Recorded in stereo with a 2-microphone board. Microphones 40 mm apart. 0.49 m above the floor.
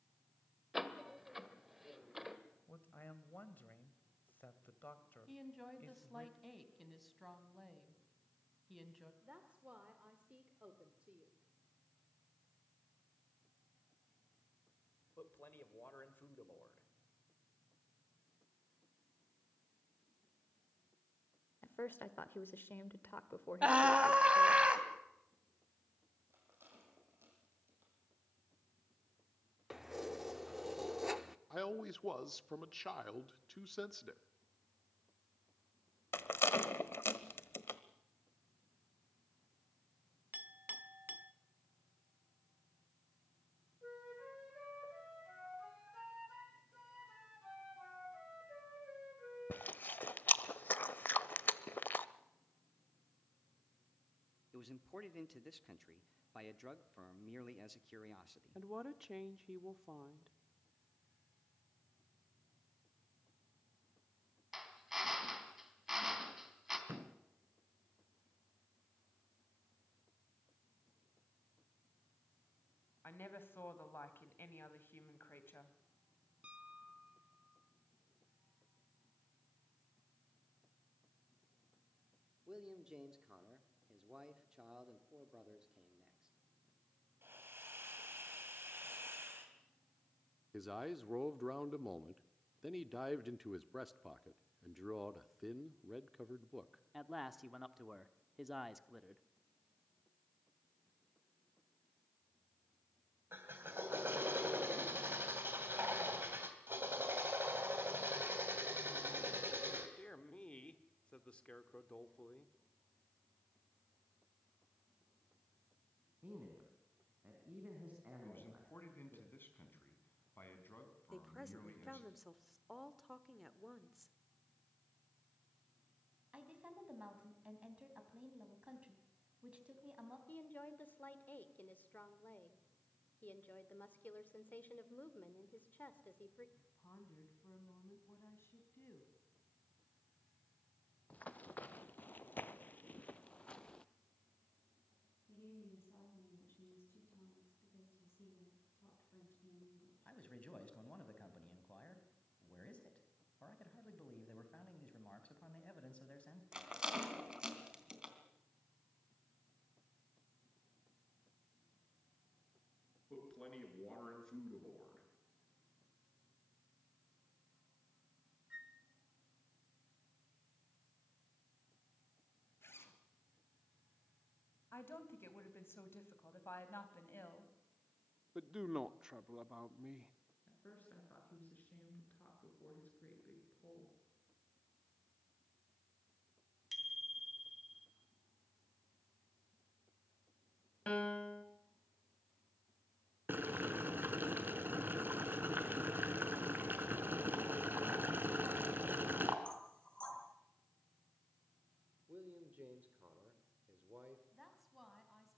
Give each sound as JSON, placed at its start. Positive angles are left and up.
{"t": 0.7, "sound": "a door slam", "side_deg": -10, "distance_m": 1.8}
{"t": 2.7, "sound": "a man speaking", "side_deg": 45, "distance_m": 2.0}
{"t": 5.3, "sound": "a woman speaking", "side_deg": 0, "distance_m": 3.0}
{"t": 9.2, "sound": "a woman speaking", "side_deg": -35, "distance_m": 1.8}
{"t": 15.2, "sound": "a man speaking", "side_deg": 55, "distance_m": 2.5}
{"t": 21.6, "sound": "a woman speaking", "side_deg": 60, "distance_m": 1.3}
{"t": 23.6, "sound": "a scream", "side_deg": -30, "distance_m": 3.0}
{"t": 26.3, "sound": "a rattle", "side_deg": -70, "distance_m": 6.0}
{"t": 29.7, "sound": "keys jangling", "side_deg": -10, "distance_m": 0.7}
{"t": 31.5, "sound": "a man speaking", "side_deg": 5, "distance_m": 0.8}
{"t": 36.1, "sound": "a rattle", "side_deg": 80, "distance_m": 1.0}
{"t": 40.3, "sound": "a clink", "side_deg": -50, "distance_m": 0.6}
{"t": 43.8, "sound": "a flute", "side_deg": -20, "distance_m": 6.5}
{"t": 49.5, "sound": "chewing", "side_deg": 50, "distance_m": 0.7}
{"t": 54.5, "sound": "a man speaking", "side_deg": 0, "distance_m": 0.8}
{"t": 58.5, "sound": "a woman speaking", "side_deg": -10, "distance_m": 0.9}
{"t": 64.5, "sound": "a drill", "side_deg": -10, "distance_m": 3.0}
{"t": 66.9, "sound": "a thud", "side_deg": -60, "distance_m": 1.9}
{"t": 73.0, "sound": "a woman speaking", "side_deg": 60, "distance_m": 2.5}
{"t": 76.4, "sound": "a piano", "side_deg": -35, "distance_m": 1.8}
{"t": 82.5, "sound": "a man speaking", "side_deg": -20, "distance_m": 1.4}
{"t": 87.2, "sound": "a hiss", "side_deg": -75, "distance_m": 3.0}
{"t": 90.5, "sound": "a man speaking", "side_deg": -5, "distance_m": 0.8}
{"t": 96.9, "sound": "a man speaking", "side_deg": -5, "distance_m": 1.0}
{"t": 103.3, "sound": "a drill", "side_deg": -70, "distance_m": 3.0}
{"t": 110.0, "sound": "a man speaking", "side_deg": 30, "distance_m": 1.6}
{"t": 116.2, "sound": "a man speaking", "side_deg": -35, "distance_m": 4.0}
{"t": 118.2, "sound": "a man speaking", "side_deg": 60, "distance_m": 4.0}
{"t": 121.1, "sound": "a woman speaking", "side_deg": -5, "distance_m": 1.4}
{"t": 126.3, "sound": "a woman speaking", "side_deg": -30, "distance_m": 4.0}
{"t": 130.3, "sound": "a woman speaking", "side_deg": 45, "distance_m": 1.9}
{"t": 136.6, "sound": "a woman speaking", "side_deg": 75, "distance_m": 3.5}
{"t": 141.1, "sound": "running footsteps", "side_deg": 40, "distance_m": 1.2}
{"t": 145.3, "sound": "a woman speaking", "side_deg": 80, "distance_m": 8.0}
{"t": 150.1, "sound": "a man speaking", "side_deg": 30, "distance_m": 3.5}
{"t": 156.5, "sound": "a rattle", "side_deg": -20, "distance_m": 3.0}
{"t": 163.1, "sound": "a man speaking", "side_deg": 15, "distance_m": 7.5}
{"t": 168.5, "sound": "a flute", "side_deg": -20, "distance_m": 1.5}
{"t": 172.6, "sound": "a zipper", "side_deg": 80, "distance_m": 2.0}
{"t": 174.7, "sound": "a woman speaking", "side_deg": 70, "distance_m": 3.5}
{"t": 178.3, "sound": "a man speaking", "side_deg": -20, "distance_m": 0.7}
{"t": 180.5, "sound": "a woman speaking", "side_deg": 45, "distance_m": 7.5}
{"t": 186.7, "sound": "a bicycle bell", "side_deg": 0, "distance_m": 3.0}
{"t": 190.9, "sound": "a piano", "side_deg": 30, "distance_m": 1.8}
{"t": 193.3, "sound": "boiling", "side_deg": -55, "distance_m": 1.7}
{"t": 199.4, "sound": "knocking", "side_deg": 25, "distance_m": 5.5}
{"t": 202.1, "sound": "a man speaking", "side_deg": -45, "distance_m": 2.0}
{"t": 204.3, "sound": "a woman speaking", "side_deg": -5, "distance_m": 3.5}